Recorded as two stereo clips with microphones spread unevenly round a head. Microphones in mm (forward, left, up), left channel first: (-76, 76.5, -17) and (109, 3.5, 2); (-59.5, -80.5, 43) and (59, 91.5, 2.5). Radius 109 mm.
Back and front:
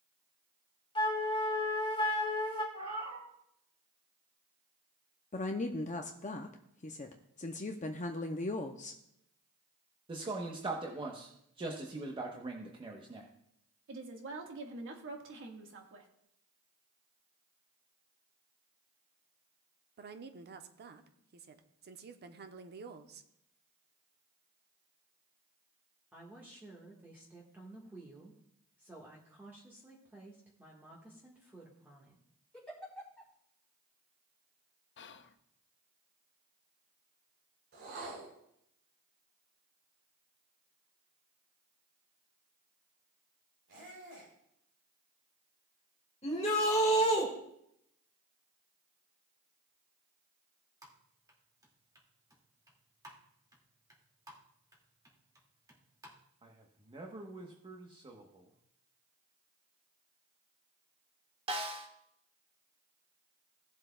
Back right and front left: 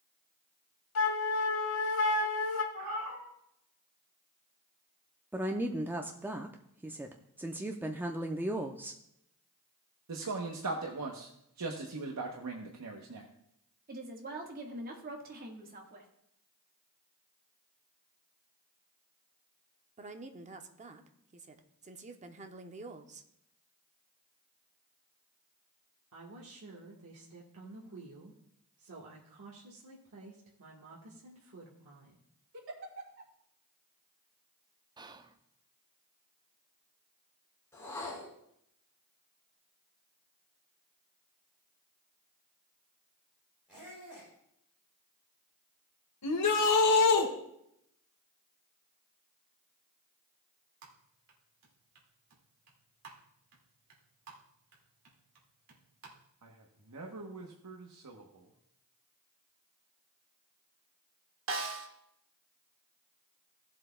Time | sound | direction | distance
0.9 | a flute | 135° right | 1.1 m
2.7 | a cat meowing | 40° left | 4 m
5.3 | a woman speaking | 125° left | 0.6 m
10.1 | a man speaking | 45° left | 1.1 m
13.9 | a woman speaking | 5° left | 1.7 m
20.0 | a woman speaking | 15° left | 0.9 m
26.1 | a woman speaking | 60° left | 1.6 m
32.5 | a giggle | 75° left | 3 m
35.0 | whispering | 125° left | 0.7 m
37.7 | a whoosh | 55° right | 2 m
43.7 | a squeak | 30° right | 6 m
46.2 | a shout | 135° right | 1.7 m
50.8 | typing on a keyboard | 50° left | 2.5 m
56.4 | a man speaking | 45° left | 1.2 m
61.5 | a snare drum | 40° left | 1.4 m